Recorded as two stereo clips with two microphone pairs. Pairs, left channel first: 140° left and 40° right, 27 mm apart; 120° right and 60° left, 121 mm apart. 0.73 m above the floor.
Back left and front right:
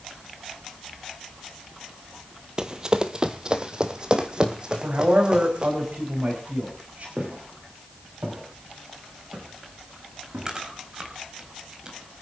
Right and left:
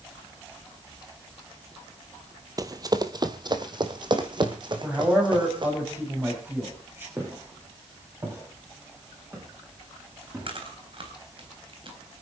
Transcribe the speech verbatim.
For however other people might feel.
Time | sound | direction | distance
2.6 | running footsteps | 10° left | 1.0 m
4.8 | a man speaking | 15° right | 5.5 m
7.2 | footsteps | 5° right | 9 m
10.5 | chewing | 20° left | 4 m